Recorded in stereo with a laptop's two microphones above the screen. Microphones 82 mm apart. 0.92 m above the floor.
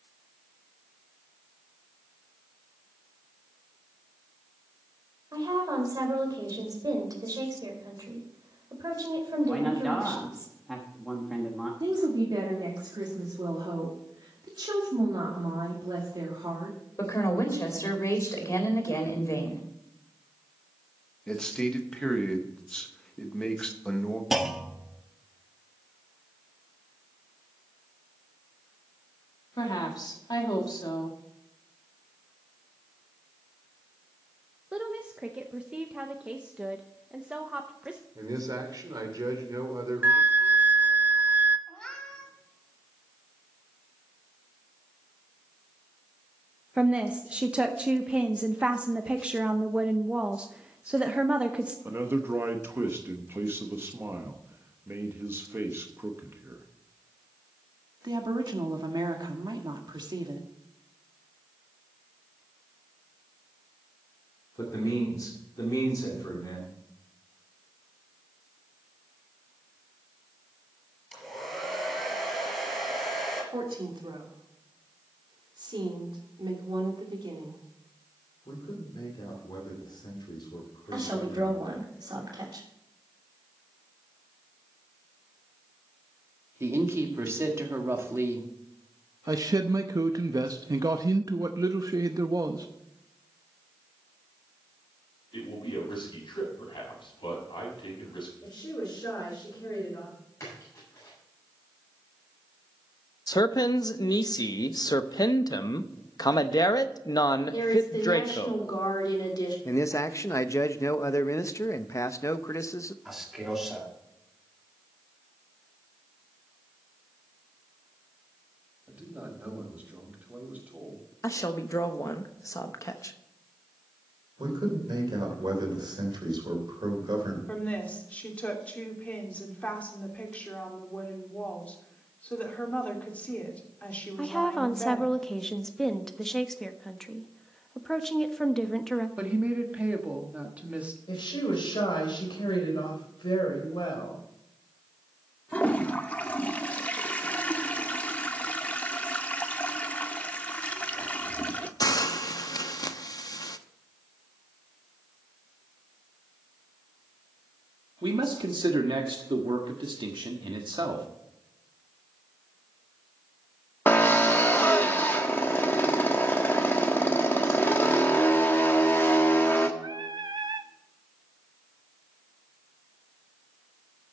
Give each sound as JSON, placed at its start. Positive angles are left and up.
{"t": 5.3, "sound": "a woman speaking", "side_deg": -50, "distance_m": 3.0}
{"t": 9.5, "sound": "a man speaking", "side_deg": 0, "distance_m": 1.1}
{"t": 11.8, "sound": "a woman speaking", "side_deg": -60, "distance_m": 1.9}
{"t": 17.0, "sound": "a woman speaking", "side_deg": 40, "distance_m": 3.5}
{"t": 21.3, "sound": "a man speaking", "side_deg": 10, "distance_m": 1.2}
{"t": 24.3, "sound": "a clunk", "side_deg": -5, "distance_m": 0.7}
{"t": 29.6, "sound": "a woman speaking", "side_deg": 60, "distance_m": 2.0}
{"t": 34.7, "sound": "a woman speaking", "side_deg": -15, "distance_m": 0.7}
{"t": 38.1, "sound": "a man speaking", "side_deg": -50, "distance_m": 2.5}
{"t": 40.0, "sound": "a flute", "side_deg": -25, "distance_m": 0.8}
{"t": 41.7, "sound": "a cat meowing", "side_deg": 10, "distance_m": 2.5}
{"t": 46.8, "sound": "a woman speaking", "side_deg": -15, "distance_m": 0.8}
{"t": 51.9, "sound": "a man speaking", "side_deg": -30, "distance_m": 0.9}
{"t": 58.0, "sound": "a woman speaking", "side_deg": -60, "distance_m": 1.9}
{"t": 64.6, "sound": "a man speaking", "side_deg": 50, "distance_m": 2.0}
{"t": 71.1, "sound": "a hair dryer", "side_deg": 5, "distance_m": 4.0}
{"t": 73.5, "sound": "a woman speaking", "side_deg": -75, "distance_m": 3.0}
{"t": 78.5, "sound": "a man speaking", "side_deg": 75, "distance_m": 3.0}
{"t": 80.9, "sound": "a woman speaking", "side_deg": -60, "distance_m": 3.0}
{"t": 86.6, "sound": "a woman speaking", "side_deg": -35, "distance_m": 2.0}
{"t": 89.3, "sound": "a man speaking", "side_deg": -50, "distance_m": 0.7}
{"t": 95.3, "sound": "a man speaking", "side_deg": 80, "distance_m": 6.5}
{"t": 98.4, "sound": "a woman speaking", "side_deg": 55, "distance_m": 7.5}
{"t": 100.4, "sound": "a splash", "side_deg": 40, "distance_m": 6.5}
{"t": 103.3, "sound": "a man speaking", "side_deg": 50, "distance_m": 0.8}
{"t": 107.5, "sound": "a woman speaking", "side_deg": 55, "distance_m": 2.0}
{"t": 109.7, "sound": "a man speaking", "side_deg": 40, "distance_m": 0.6}
{"t": 113.0, "sound": "a man speaking", "side_deg": -5, "distance_m": 2.0}
{"t": 118.9, "sound": "a man speaking", "side_deg": -20, "distance_m": 5.5}
{"t": 121.2, "sound": "a woman speaking", "side_deg": 40, "distance_m": 0.9}
{"t": 124.4, "sound": "a man speaking", "side_deg": -65, "distance_m": 3.0}
{"t": 127.5, "sound": "a woman speaking", "side_deg": 15, "distance_m": 3.0}
{"t": 134.2, "sound": "a woman speaking", "side_deg": 5, "distance_m": 1.2}
{"t": 139.2, "sound": "a woman speaking", "side_deg": -15, "distance_m": 1.1}
{"t": 141.1, "sound": "a woman speaking", "side_deg": 80, "distance_m": 3.5}
{"t": 145.5, "sound": "a toilet flushing", "side_deg": 20, "distance_m": 0.7}
{"t": 151.8, "sound": "a hiss", "side_deg": 50, "distance_m": 0.7}
{"t": 158.0, "sound": "a man speaking", "side_deg": -80, "distance_m": 1.4}
{"t": 163.9, "sound": "a drill", "side_deg": 25, "distance_m": 1.3}
{"t": 169.8, "sound": "singing", "side_deg": -60, "distance_m": 0.7}